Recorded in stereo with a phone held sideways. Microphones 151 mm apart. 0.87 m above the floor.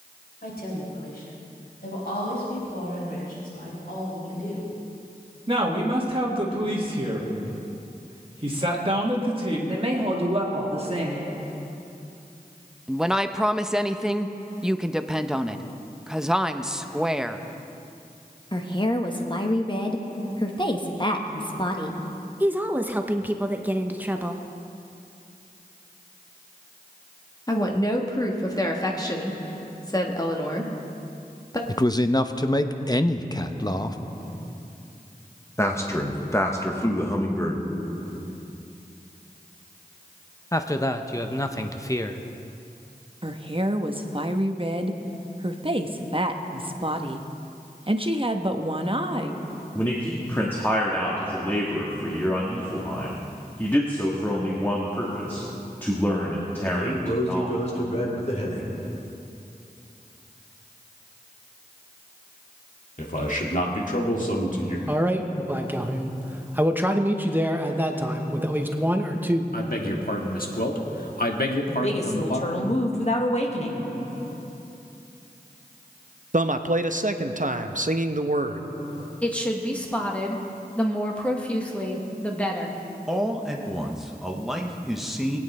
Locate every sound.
0.4 s a woman speaking: 75° left (ahead or behind), 3.5 m; by 4.7 s 55° left (ahead or behind), 7 m
5.5 s a man speaking: 35° right (ahead or behind), 1.7 m
9.7 s a woman speaking: 40° right (ahead or behind), 1.3 m
12.9 s a woman speaking: 5° right (ahead or behind), 0.5 m
18.5 s a woman speaking: 30° left (ahead or behind), 1.1 m
22.4 s a woman speaking: 10° right (ahead or behind), 0.6 m
27.5 s a woman speaking: 25° left (ahead or behind), 1.2 m
31.7 s a man speaking: 25° left (ahead or behind), 0.5 m
35.6 s a man speaking: 15° left (ahead or behind), 1.1 m
40.5 s a man speaking: 20° left (ahead or behind), 0.6 m
43.2 s a woman speaking: 35° right (ahead or behind), 0.8 m
49.8 s a man speaking: 10° left (ahead or behind), 1.4 m
56.7 s a man speaking: 45° left (ahead or behind), 2.5 m
63.0 s a man speaking: 55° left (ahead or behind), 1.9 m
64.9 s a man speaking: 10° right (ahead or behind), 0.8 m
69.5 s a man speaking: 65° left (ahead or behind), 1.4 m
71.7 s a woman speaking: 45° left (ahead or behind), 1.4 m
76.3 s a man speaking: 55° right (ahead or behind), 0.6 m
79.2 s a woman speaking: 10° left (ahead or behind), 1.2 m
83.1 s a man speaking: centre (ahead or behind), 1.0 m